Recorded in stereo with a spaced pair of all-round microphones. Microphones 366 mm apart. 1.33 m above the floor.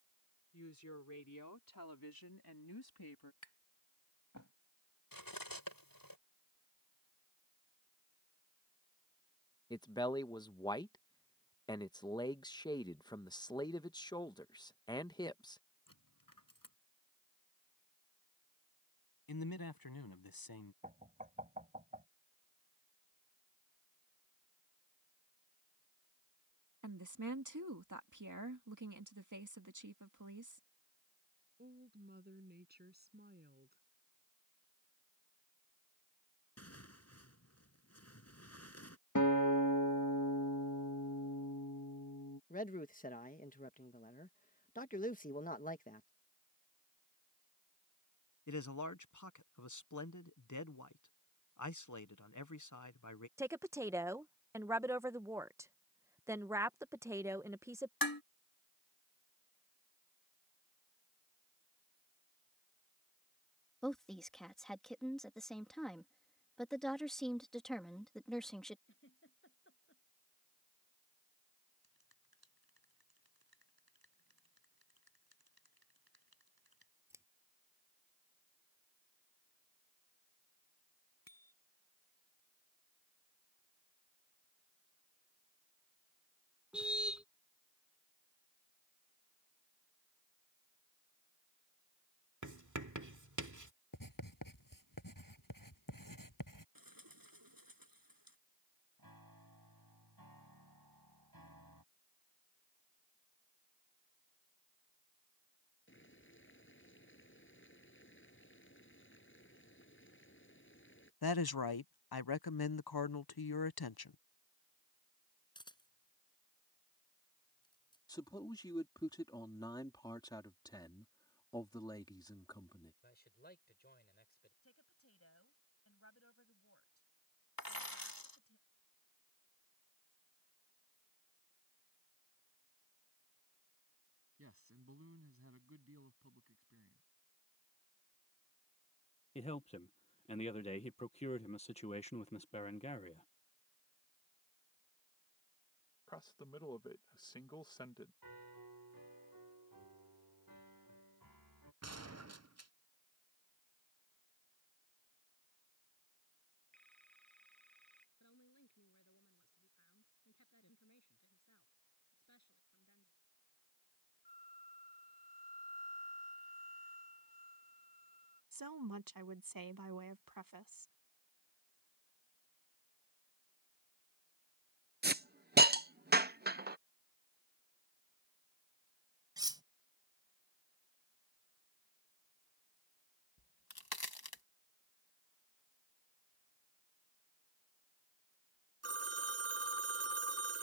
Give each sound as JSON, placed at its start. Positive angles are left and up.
{"t": 0.5, "sound": "a woman speaking", "side_deg": 50}
{"t": 3.4, "sound": "tapping", "side_deg": 50}
{"t": 5.1, "sound": "cutlery clinking", "side_deg": 65}
{"t": 9.7, "sound": "a man speaking", "side_deg": 10}
{"t": 15.9, "sound": "a dropped coin", "side_deg": 65}
{"t": 19.3, "sound": "a man speaking", "side_deg": 70}
{"t": 20.8, "sound": "knocking", "side_deg": -20}
{"t": 26.8, "sound": "a woman speaking", "side_deg": -55}
{"t": 31.6, "sound": "a woman speaking", "side_deg": -25}
{"t": 36.6, "sound": "tearing paper", "side_deg": 45}
{"t": 39.1, "sound": "a guitar", "side_deg": 55}
{"t": 42.5, "sound": "a man speaking", "side_deg": 20}
{"t": 48.5, "sound": "a man speaking", "side_deg": 55}
{"t": 53.4, "sound": "a woman speaking", "side_deg": -10}
{"t": 58.0, "sound": "dishes clattering", "side_deg": 65}
{"t": 63.8, "sound": "a woman speaking", "side_deg": 0}
{"t": 68.9, "sound": "a giggle", "side_deg": 35}
{"t": 71.8, "sound": "a finger snap", "side_deg": -75}
{"t": 77.1, "sound": "scissors", "side_deg": -5}
{"t": 81.3, "sound": "a bicycle bell", "side_deg": 65}
{"t": 86.7, "sound": "a car horn", "side_deg": -5}
{"t": 92.4, "sound": "writing", "side_deg": -50}
{"t": 93.9, "sound": "writing", "side_deg": 60}
{"t": 96.8, "sound": "a bird", "side_deg": -65}
{"t": 99.0, "sound": "a piano", "side_deg": -70}
{"t": 105.9, "sound": "boiling", "side_deg": 30}
{"t": 111.2, "sound": "a woman speaking", "side_deg": 80}
{"t": 115.5, "sound": "a camera shutter", "side_deg": 10}
{"t": 118.1, "sound": "a man speaking", "side_deg": 10}
{"t": 123.0, "sound": "a man speaking", "side_deg": 25}
{"t": 124.6, "sound": "a woman speaking", "side_deg": 40}
{"t": 127.6, "sound": "a dropped coin", "side_deg": 65}
{"t": 134.4, "sound": "a man speaking", "side_deg": -40}
{"t": 139.3, "sound": "a man speaking", "side_deg": 15}
{"t": 146.1, "sound": "a man speaking", "side_deg": 10}
{"t": 148.2, "sound": "a piano", "side_deg": -65}
{"t": 151.8, "sound": "a gunshot", "side_deg": -45}
{"t": 156.7, "sound": "a phone ringing", "side_deg": 0}
{"t": 158.2, "sound": "a woman speaking", "side_deg": 50}
{"t": 164.2, "sound": "a flute", "side_deg": 85}
{"t": 168.5, "sound": "a woman speaking", "side_deg": -65}
{"t": 175.0, "sound": "a hiss", "side_deg": -25}
{"t": 179.4, "sound": "cutlery clinking", "side_deg": -10}
{"t": 183.4, "sound": "a crack", "side_deg": 80}
{"t": 188.8, "sound": "a phone ringing", "side_deg": -40}